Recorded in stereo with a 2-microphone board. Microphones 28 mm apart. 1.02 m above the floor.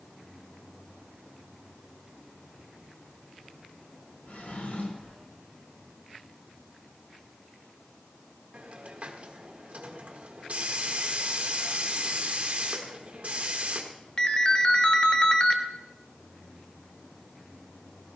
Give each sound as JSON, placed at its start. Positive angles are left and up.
{"t": 4.3, "sound": "a drawer", "side_deg": 70, "distance_m": 4.0}
{"t": 8.5, "sound": "a hiss", "side_deg": -50, "distance_m": 1.5}
{"t": 14.2, "sound": "a ringtone", "side_deg": 30, "distance_m": 1.1}